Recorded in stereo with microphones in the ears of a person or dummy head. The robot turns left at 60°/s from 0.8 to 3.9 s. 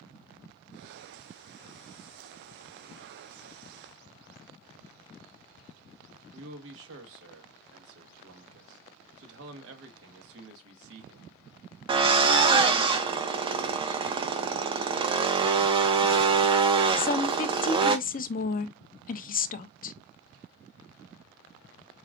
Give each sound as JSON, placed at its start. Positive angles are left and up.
{"t": 6.3, "sound": "a man speaking", "side_deg": -70, "distance_m": 1.3}
{"t": 11.9, "sound": "a drill", "side_deg": -30, "distance_m": 0.6}
{"t": 17.0, "sound": "a woman speaking", "side_deg": 50, "distance_m": 0.6}